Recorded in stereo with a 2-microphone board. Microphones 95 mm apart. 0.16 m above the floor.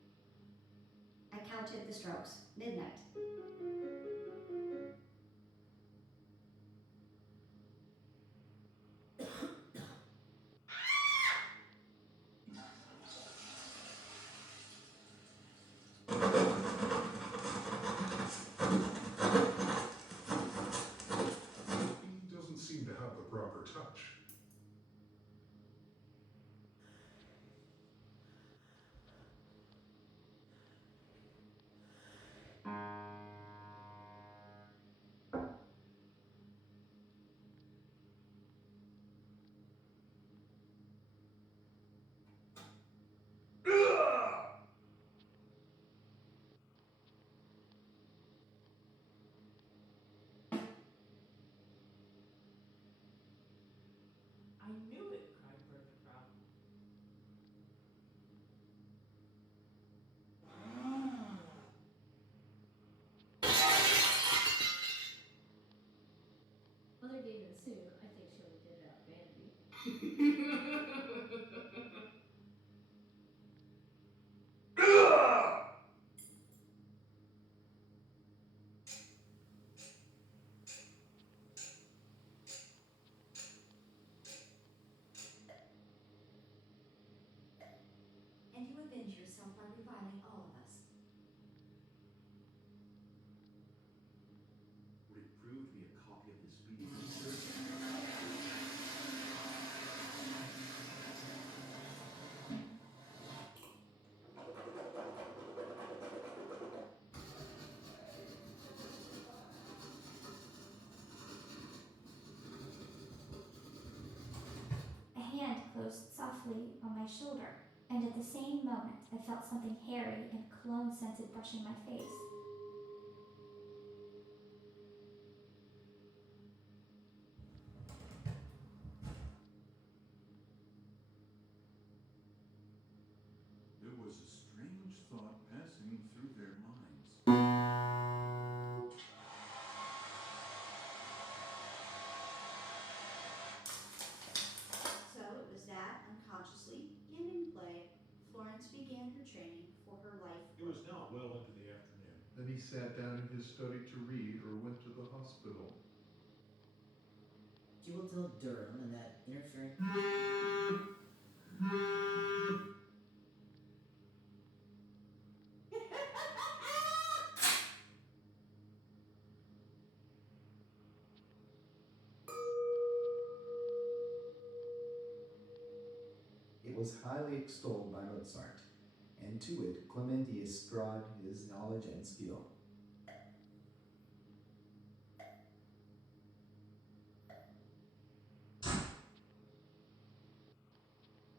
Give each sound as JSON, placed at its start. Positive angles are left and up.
{"t": 1.3, "sound": "a woman speaking", "side_deg": -5, "distance_m": 1.1}
{"t": 3.1, "sound": "a piano", "side_deg": 5, "distance_m": 1.5}
{"t": 9.2, "sound": "a cough", "side_deg": -25, "distance_m": 1.7}
{"t": 10.7, "sound": "a scream", "side_deg": 30, "distance_m": 1.4}
{"t": 12.5, "sound": "a toilet flushing", "side_deg": -30, "distance_m": 1.1}
{"t": 16.1, "sound": "writing", "side_deg": -5, "distance_m": 0.5}
{"t": 22.0, "sound": "a man speaking", "side_deg": 20, "distance_m": 1.7}
{"t": 24.3, "sound": "scissors", "side_deg": 40, "distance_m": 0.8}
{"t": 26.8, "sound": "whispering", "side_deg": 20, "distance_m": 1.9}
{"t": 32.6, "sound": "a piano", "side_deg": 5, "distance_m": 1.5}
{"t": 35.3, "sound": "knocking", "side_deg": 25, "distance_m": 1.0}
{"t": 42.3, "sound": "a microwave", "side_deg": 30, "distance_m": 1.2}
{"t": 43.6, "sound": "a scream", "side_deg": 5, "distance_m": 2.0}
{"t": 50.5, "sound": "a snare drum", "side_deg": 20, "distance_m": 0.7}
{"t": 54.6, "sound": "a woman speaking", "side_deg": -20, "distance_m": 1.8}
{"t": 60.4, "sound": "a blender", "side_deg": 10, "distance_m": 1.1}
{"t": 63.4, "sound": "breaking glass", "side_deg": -50, "distance_m": 0.5}
{"t": 67.0, "sound": "a woman speaking", "side_deg": 0, "distance_m": 1.5}
{"t": 69.7, "sound": "laughter", "side_deg": 5, "distance_m": 1.1}
{"t": 74.8, "sound": "a scream", "side_deg": -15, "distance_m": 1.7}
{"t": 76.2, "sound": "keys jangling", "side_deg": 5, "distance_m": 0.8}
{"t": 78.9, "sound": "ticking", "side_deg": 30, "distance_m": 1.3}
{"t": 85.5, "sound": "a pop", "side_deg": -15, "distance_m": 1.4}
{"t": 88.5, "sound": "a woman speaking", "side_deg": -15, "distance_m": 1.9}
{"t": 95.1, "sound": "a man speaking", "side_deg": -25, "distance_m": 2.0}
{"t": 96.8, "sound": "a toilet flushing", "side_deg": 45, "distance_m": 0.7}
{"t": 103.5, "sound": "a whoosh", "side_deg": -30, "distance_m": 0.8}
{"t": 107.1, "sound": "writing", "side_deg": 30, "distance_m": 1.6}
{"t": 113.8, "sound": "a cupboard door", "side_deg": 25, "distance_m": 1.4}
{"t": 115.1, "sound": "a woman speaking", "side_deg": -20, "distance_m": 1.3}
{"t": 122.0, "sound": "a clink", "side_deg": 20, "distance_m": 1.5}
{"t": 127.4, "sound": "a cupboard door", "side_deg": -35, "distance_m": 0.9}
{"t": 133.8, "sound": "a man speaking", "side_deg": -5, "distance_m": 1.5}
{"t": 137.3, "sound": "a guitar", "side_deg": 70, "distance_m": 0.6}
{"t": 138.9, "sound": "a hair dryer", "side_deg": 15, "distance_m": 1.4}
{"t": 143.7, "sound": "frying", "side_deg": 40, "distance_m": 0.6}
{"t": 145.0, "sound": "a woman speaking", "side_deg": 5, "distance_m": 1.4}
{"t": 150.6, "sound": "a man speaking", "side_deg": -5, "distance_m": 1.5}
{"t": 152.3, "sound": "a man speaking", "side_deg": 20, "distance_m": 1.5}
{"t": 157.8, "sound": "a man speaking", "side_deg": 20, "distance_m": 1.1}
{"t": 159.8, "sound": "a phone buzzing", "side_deg": 10, "distance_m": 1.0}
{"t": 165.7, "sound": "laughter", "side_deg": 10, "distance_m": 1.9}
{"t": 167.4, "sound": "tearing paper", "side_deg": 30, "distance_m": 0.9}
{"t": 172.3, "sound": "a clink", "side_deg": -20, "distance_m": 0.7}
{"t": 176.6, "sound": "a man speaking", "side_deg": -5, "distance_m": 1.2}
{"t": 183.1, "sound": "a pop", "side_deg": 25, "distance_m": 0.9}
{"t": 188.6, "sound": "a door slam", "side_deg": 55, "distance_m": 1.1}